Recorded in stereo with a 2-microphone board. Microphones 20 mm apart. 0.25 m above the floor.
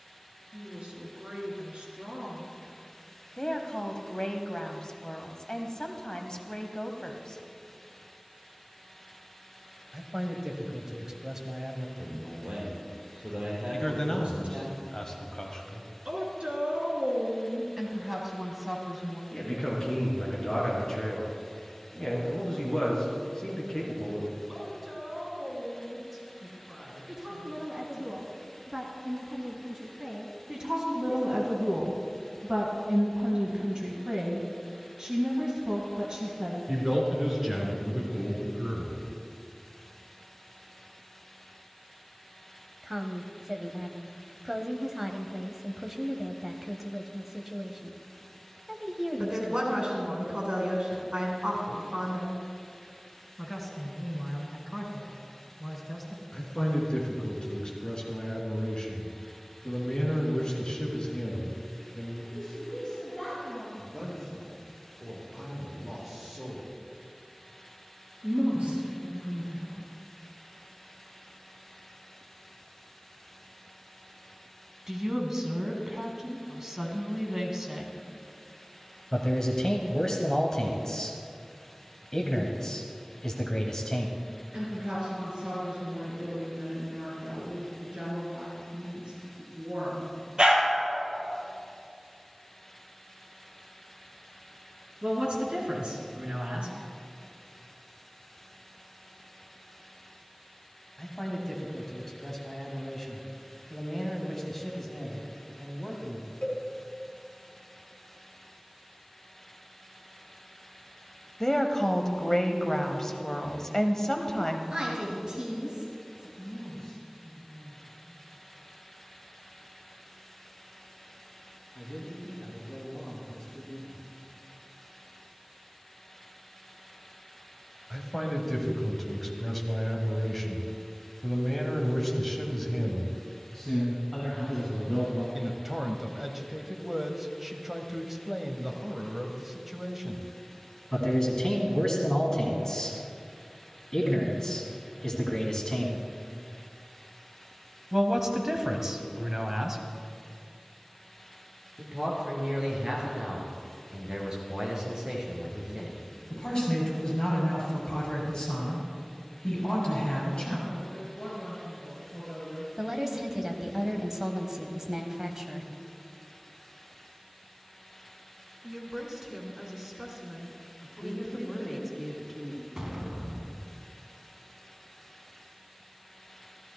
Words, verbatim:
Ooh, so brave and strong. They are called gray ground squirrels and sometimes gray gophers. I find it difficult to express my admiration. No way. Could I have Bigger a than first ours? attack? asked Lukashka. A dog. And perhaps one suffers more. He had become keen, like a dog on the trail. And, old as he was, seemed capable of A don't. He cried He talked little at too. school, but in the Pony Country Free, He talked little at the Hool, but in the Pony Country Fray, she never spoke, but she said, He melted his jacket with a golden girdle. Come, said the Admiral, closing his hiding place and pushing the bed back to its original situation. Let me hear But you, there's one Russian boy called Alyosha I am awfully fond of. Augustine, meanwhile, had Carthay. Was Dustin? I find it difficult to express my admiration for the manner in which the ship is handled. And You should reach the Babylon. Run from me, or I'm a lost soul. Most wonderful. Do you observe, Captain, how suddenly they say? But there is a taint worse than all taints. Ignorance is the greatest taint. And perhaps one suffers more daily than in America, which is the general fact means to keep warm. Well, what's the difference? Bruno asked. I find it difficult to express my admiration for the manner in which the ship is handled and working with it. They are called gray ground squirrels, and sometimes... I didn't tease. I really think I will go along with this beginning. I find it difficult to express my admiration for the manner in which the ship is handled. Soon, other houses were built along. In a torrent of agitated words, she tried to explain the horror of the situation. But there is a taint worse than all taints. Ignorance is the greatest taint. Well, what's the difference? Bruno asked. He talked for nearly half an hour, and there was quite a sensation when he finished. The parsonage was not enough for Padre Passanha. He ought to have a chapel. The letters hinted at the utter insolvency of this manufacturer. He embraced him as a specimen. Queen of the Mermaids gave it to me.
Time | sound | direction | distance
0.5 | a woman speaking | 70° right (ahead or behind) | 3.5 m
3.4 | a woman speaking | 35° left (ahead or behind) | 1.2 m
9.9 | a man speaking | 30° right (ahead or behind) | 1.0 m
12.0 | a man speaking | 75° right (ahead or behind) | 5 m
13.7 | a man speaking | 30° left (ahead or behind) | 1.5 m
16.1 | a woman speaking | 70° right (ahead or behind) | 3 m
17.8 | a woman speaking | 5° right (ahead or behind) | 1.4 m
19.3 | a man speaking | 20° left (ahead or behind) | 3.5 m
24.5 | a woman speaking | 5° right (ahead or behind) | 2.5 m
27.1 | a woman speaking | 25° right (ahead or behind) | 1.8 m
30.5 | a woman speaking | 40° right (ahead or behind) | 1.7 m
36.7 | a man speaking | 15° right (ahead or behind) | 3.5 m
42.8 | a woman speaking | 15° right (ahead or behind) | 1.0 m
49.2 | a woman speaking | 45° right (ahead or behind) | 2.5 m
53.4 | a man speaking | centre (ahead or behind) | 2.5 m
56.3 | a man speaking | 40° left (ahead or behind) | 3 m
62.3 | a woman speaking | 10° left (ahead or behind) | 3.5 m
63.8 | a man speaking | 15° right (ahead or behind) | 5 m
68.2 | a woman speaking | 70° right (ahead or behind) | 5 m
74.9 | a woman speaking | 30° right (ahead or behind) | 1.8 m
79.1 | a man speaking | 25° left (ahead or behind) | 1.1 m
84.5 | a woman speaking | 50° right (ahead or behind) | 5.5 m
90.4 | a dog barking | 45° right (ahead or behind) | 3.5 m
95.0 | a man speaking | 60° right (ahead or behind) | 3.5 m
101.0 | a man speaking | 10° left (ahead or behind) | 1.9 m
106.4 | a cowbell | 55° left (ahead or behind) | 3 m
111.4 | a woman speaking | 20° left (ahead or behind) | 1.0 m
114.7 | a woman speaking | 45° right (ahead or behind) | 2 m
116.4 | a woman speaking | 20° left (ahead or behind) | 6 m
121.8 | a man speaking | 30° left (ahead or behind) | 4.5 m
127.9 | a man speaking | centre (ahead or behind) | 1.8 m
133.5 | a man speaking | 10° left (ahead or behind) | 2.0 m
135.3 | a man speaking | 15° right (ahead or behind) | 1.0 m
140.9 | a man speaking | 25° left (ahead or behind) | 1.9 m
147.9 | a man speaking | 25° right (ahead or behind) | 1.1 m
151.8 | a man speaking | 35° right (ahead or behind) | 3.5 m
156.3 | a man speaking | 40° left (ahead or behind) | 5.5 m
160.8 | a woman speaking | 50° left (ahead or behind) | 3.5 m
162.8 | a woman speaking | 25° right (ahead or behind) | 1.2 m
168.6 | a woman speaking | 20° right (ahead or behind) | 2 m
170.8 | a woman speaking | centre (ahead or behind) | 2 m
172.8 | an explosion | 35° right (ahead or behind) | 1.2 m